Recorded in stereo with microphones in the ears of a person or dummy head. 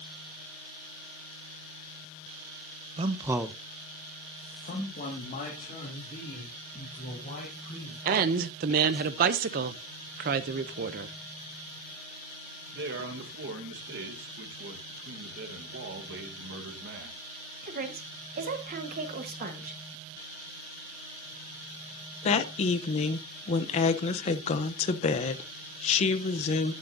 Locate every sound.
3.0 s a man speaking: 30° right (ahead or behind), 0.9 m; by 8.0 s 45° left (ahead or behind), 6 m
8.1 s a woman speaking: 45° right (ahead or behind), 0.6 m
12.7 s a man speaking: 55° right (ahead or behind), 1.3 m
17.6 s a woman speaking: 45° right (ahead or behind), 1.1 m
22.2 s a woman speaking: 35° left (ahead or behind), 0.7 m